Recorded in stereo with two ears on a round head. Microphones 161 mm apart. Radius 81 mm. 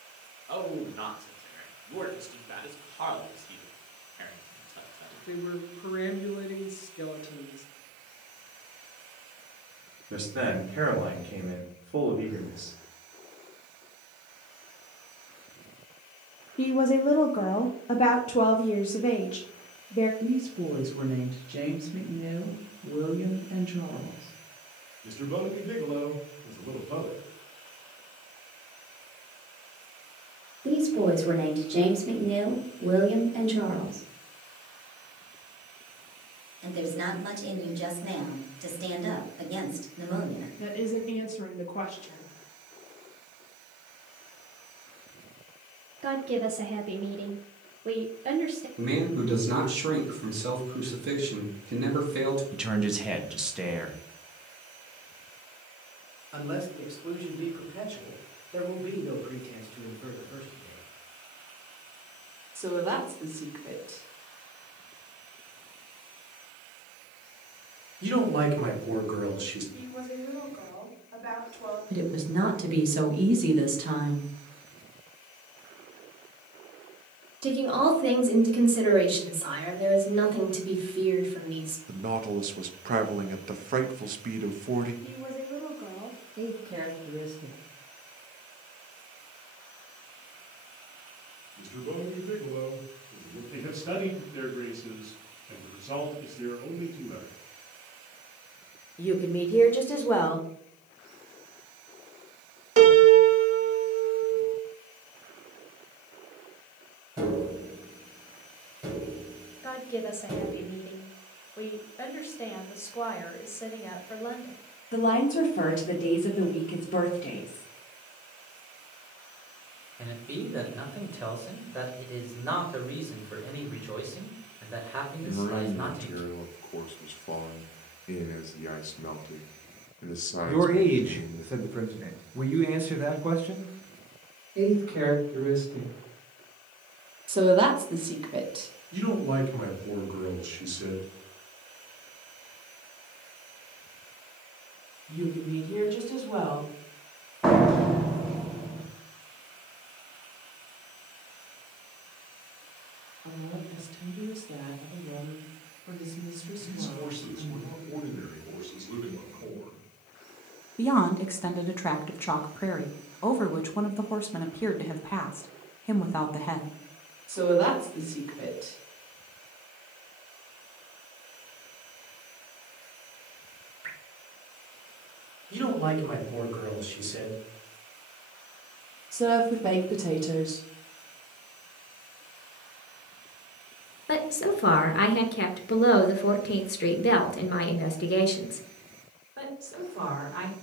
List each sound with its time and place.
0.5 s a man speaking: 60° right (ahead or behind), 1.4 m
5.3 s a woman speaking: 65° left (ahead or behind), 0.8 m
10.1 s a man speaking: 80° right, 1.3 m
16.6 s a woman speaking: 30° left (ahead or behind), 0.5 m
20.2 s a woman speaking: 50° right (ahead or behind), 0.9 m
25.0 s a man speaking: 75° right (ahead or behind), 1.5 m
30.6 s a woman speaking: 40° right (ahead or behind), 1.9 m
36.6 s a woman speaking: 60° right (ahead or behind), 1.8 m
40.6 s a woman speaking: 40° left (ahead or behind), 0.7 m
46.0 s a woman speaking: 40° right (ahead or behind), 0.6 m
48.8 s a man speaking: 60° right (ahead or behind), 1.2 m
52.5 s a man speaking: 5° right (ahead or behind), 0.7 m
56.3 s a man speaking: 20° right (ahead or behind), 2.5 m
62.5 s a woman speaking: 15° right (ahead or behind), 1.3 m
68.0 s a man speaking: 65° right (ahead or behind), 1.6 m
69.7 s a woman speaking: 65° right (ahead or behind), 3 m
71.9 s a woman speaking: 50° right (ahead or behind), 1.3 m
77.4 s a woman speaking: 30° right (ahead or behind), 1.5 m
81.9 s a man speaking: 45° right (ahead or behind), 0.7 m
85.0 s a woman speaking: 5° left (ahead or behind), 0.8 m
86.4 s a man speaking: 20° right (ahead or behind), 0.9 m
91.6 s a man speaking: 50° right (ahead or behind), 1.2 m
93.5 s a man speaking: 25° right (ahead or behind), 3 m
99.0 s a woman speaking: 10° left (ahead or behind), 0.9 m
102.8 s a piano: 45° right (ahead or behind), 0.8 m
107.2 s tapping: 20° right (ahead or behind), 2.0 m
109.6 s a woman speaking: 15° left (ahead or behind), 1.0 m
114.9 s a woman speaking: 45° left (ahead or behind), 0.8 m
120.0 s a man speaking: 10° right (ahead or behind), 1.5 m
125.2 s a man speaking: 40° left (ahead or behind), 0.5 m
130.4 s a man speaking: 10° right (ahead or behind), 0.7 m
134.6 s a man speaking: 60° right (ahead or behind), 2.5 m
137.3 s a woman speaking: 30° right (ahead or behind), 0.9 m
138.9 s a man speaking: 65° right (ahead or behind), 1.8 m
145.1 s a woman speaking: 30° right (ahead or behind), 3 m
147.4 s a door slam: centre (ahead or behind), 0.8 m
153.2 s a woman speaking: 60° right (ahead or behind), 1.6 m
156.6 s a man speaking: 65° right (ahead or behind), 2.5 m
160.8 s a woman speaking: 10° left (ahead or behind), 0.5 m
167.3 s a woman speaking: 35° right (ahead or behind), 3 m
173.8 s dripping: 40° right (ahead or behind), 1.7 m
175.5 s a man speaking: 70° right (ahead or behind), 3 m
179.1 s a woman speaking: 25° right (ahead or behind), 1.0 m
184.1 s a woman speaking: 60° left (ahead or behind), 0.8 m
189.4 s a woman speaking: 70° right (ahead or behind), 2.5 m